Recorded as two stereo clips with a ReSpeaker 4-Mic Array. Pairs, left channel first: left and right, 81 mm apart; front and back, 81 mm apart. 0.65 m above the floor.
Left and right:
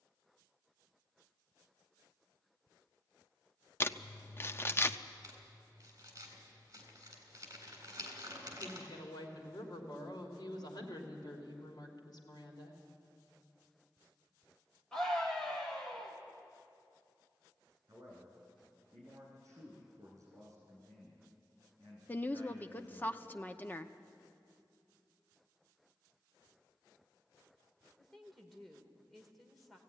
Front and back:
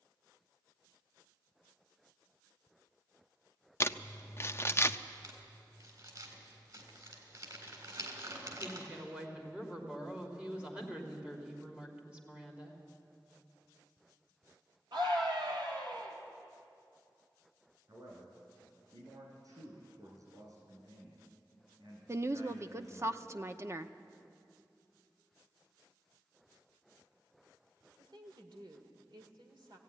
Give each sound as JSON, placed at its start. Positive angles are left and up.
{"t": 3.8, "sound": "crumpling", "azimuth_deg": 40, "distance_m": 0.5}
{"t": 5.2, "sound": "crumpling", "azimuth_deg": -145, "distance_m": 4.0}
{"t": 8.6, "sound": "a woman speaking", "azimuth_deg": 105, "distance_m": 3.0}
{"t": 14.9, "sound": "a scream", "azimuth_deg": 170, "distance_m": 4.0}
{"t": 17.9, "sound": "a man speaking", "azimuth_deg": -140, "distance_m": 9.0}
{"t": 22.1, "sound": "a woman speaking", "azimuth_deg": 145, "distance_m": 0.7}
{"t": 28.0, "sound": "a woman speaking", "azimuth_deg": 175, "distance_m": 1.9}